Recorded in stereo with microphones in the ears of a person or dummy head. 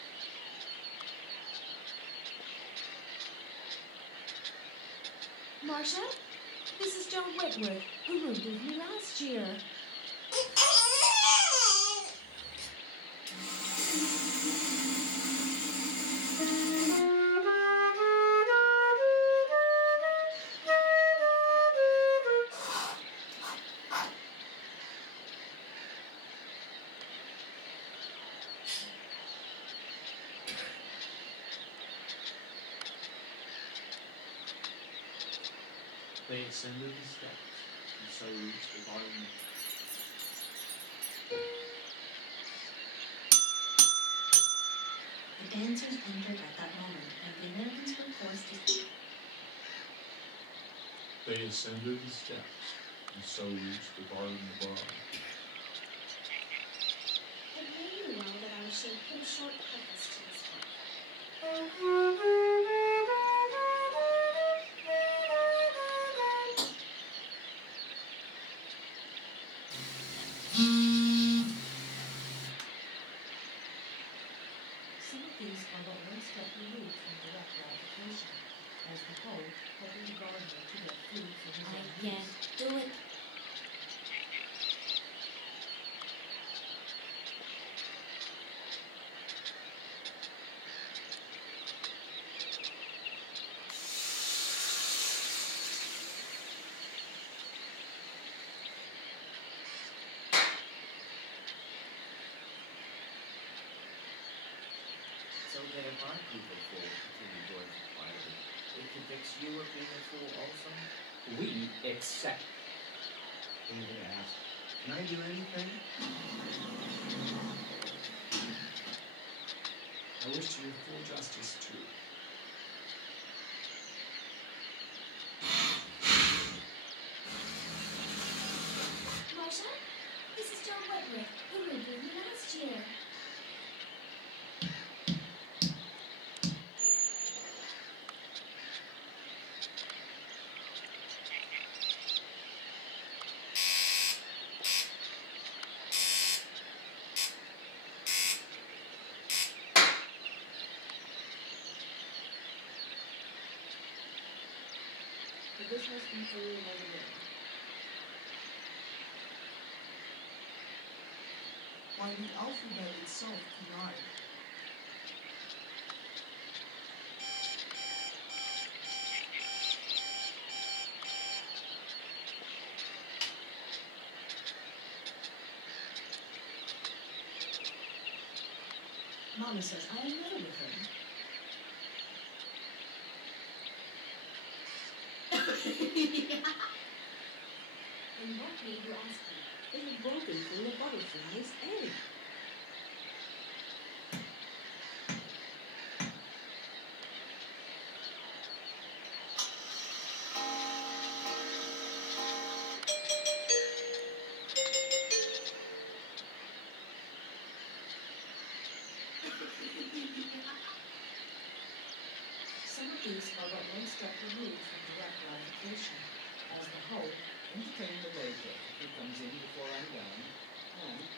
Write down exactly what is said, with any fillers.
Marcia, this is John Wentworth, who roomed with me last year. They ascended the steps, and so reached the bottom. The dancers entered at that moment, and the Americans were forced to... They ascended the steps, and so reached the garden above. It may be well that I should put a short preface to this work. So that if our people fall continue doing quietly, it convicts you of being a fool also? We accept. David asked, can I do anything? I wish to do full justice too. Marcia, this is John Wentworth, who roomed with me last year. This must be for you another day. Why, the alphabet itself denied. Mama says I am never with him. And what made you ask me? They had broken through the butterfly's egg. Some of these are but one step removed from direct gratification, as the whole entertain the wager who comes in before I'm done, and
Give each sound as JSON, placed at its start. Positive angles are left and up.
{"t": 5.6, "sound": "a woman speaking", "side_deg": 0, "distance_m": 0.6}
{"t": 10.3, "sound": "a baby crying", "side_deg": 65, "distance_m": 0.7}
{"t": 13.3, "sound": "sawing", "side_deg": 70, "distance_m": 0.8}
{"t": 16.4, "sound": "a flute", "side_deg": -5, "distance_m": 0.6}
{"t": 22.5, "sound": "writing", "side_deg": 70, "distance_m": 1.0}
{"t": 28.6, "sound": "a cough", "side_deg": 0, "distance_m": 0.8}
{"t": 30.5, "sound": "whispering", "side_deg": -60, "distance_m": 0.7}
{"t": 36.3, "sound": "a man speaking", "side_deg": 30, "distance_m": 0.9}
{"t": 39.4, "sound": "keys jangling", "side_deg": -55, "distance_m": 1.0}
{"t": 41.3, "sound": "a piano", "side_deg": 45, "distance_m": 1.9}
{"t": 43.3, "sound": "a buzzer", "side_deg": -85, "distance_m": 0.6}
{"t": 45.4, "sound": "a woman speaking", "side_deg": 90, "distance_m": 1.2}
{"t": 48.7, "sound": "a cowbell", "side_deg": 65, "distance_m": 1.8}
{"t": 51.3, "sound": "a man speaking", "side_deg": 25, "distance_m": 1.1}
{"t": 55.1, "sound": "whispering", "side_deg": 55, "distance_m": 1.6}
{"t": 57.5, "sound": "a woman speaking", "side_deg": 20, "distance_m": 1.0}
{"t": 61.4, "sound": "a flute", "side_deg": -15, "distance_m": 0.7}
{"t": 66.6, "sound": "tapping", "side_deg": 40, "distance_m": 1.7}
{"t": 69.7, "sound": "a phone buzzing", "side_deg": 75, "distance_m": 1.6}
{"t": 72.6, "sound": "crushing", "side_deg": -25, "distance_m": 0.5}
{"t": 75.0, "sound": "a woman speaking", "side_deg": 85, "distance_m": 1.6}
{"t": 81.6, "sound": "a woman speaking", "side_deg": -40, "distance_m": 0.5}
{"t": 93.7, "sound": "frying", "side_deg": 70, "distance_m": 1.5}
{"t": 100.3, "sound": "a clap", "side_deg": 55, "distance_m": 1.1}
{"t": 105.5, "sound": "a man speaking", "side_deg": -30, "distance_m": 0.8}
{"t": 111.3, "sound": "a man speaking", "side_deg": -30, "distance_m": 0.9}
{"t": 113.7, "sound": "a man speaking", "side_deg": 50, "distance_m": 1.6}
{"t": 116.0, "sound": "a sliding door", "side_deg": 10, "distance_m": 0.7}
{"t": 120.2, "sound": "a man speaking", "side_deg": 40, "distance_m": 1.8}
{"t": 125.4, "sound": "breathing", "side_deg": -55, "distance_m": 0.6}
{"t": 127.2, "sound": "breathing", "side_deg": 35, "distance_m": 0.6}
{"t": 129.3, "sound": "a woman speaking", "side_deg": 35, "distance_m": 1.6}
{"t": 134.6, "sound": "tapping", "side_deg": -70, "distance_m": 0.7}
{"t": 136.8, "sound": "a squeak", "side_deg": -60, "distance_m": 0.8}
{"t": 143.6, "sound": "a doorbell", "side_deg": 65, "distance_m": 0.5}
{"t": 149.8, "sound": "a clap", "side_deg": 45, "distance_m": 1.2}
{"t": 155.6, "sound": "a woman speaking", "side_deg": -35, "distance_m": 0.6}
{"t": 162.0, "sound": "a woman speaking", "side_deg": 50, "distance_m": 0.7}
{"t": 167.2, "sound": "an alarm clock", "side_deg": 40, "distance_m": 1.9}
{"t": 173.2, "sound": "a snare drum", "side_deg": 80, "distance_m": 0.6}
{"t": 179.3, "sound": "a woman speaking", "side_deg": 70, "distance_m": 0.9}
{"t": 185.3, "sound": "laughter", "side_deg": 30, "distance_m": 0.7}
{"t": 188.2, "sound": "a woman speaking", "side_deg": 45, "distance_m": 1.6}
{"t": 189.7, "sound": "a woman speaking", "side_deg": 50, "distance_m": 0.5}
{"t": 194.1, "sound": "hammering", "side_deg": 75, "distance_m": 0.9}
{"t": 199.0, "sound": "ticking", "side_deg": -10, "distance_m": 0.6}
{"t": 202.9, "sound": "a doorbell", "side_deg": 60, "distance_m": 1.1}
{"t": 209.2, "sound": "laughter", "side_deg": 70, "distance_m": 1.5}
{"t": 212.7, "sound": "a woman speaking", "side_deg": 40, "distance_m": 1.4}
{"t": 217.5, "sound": "a man speaking", "side_deg": 5, "distance_m": 0.5}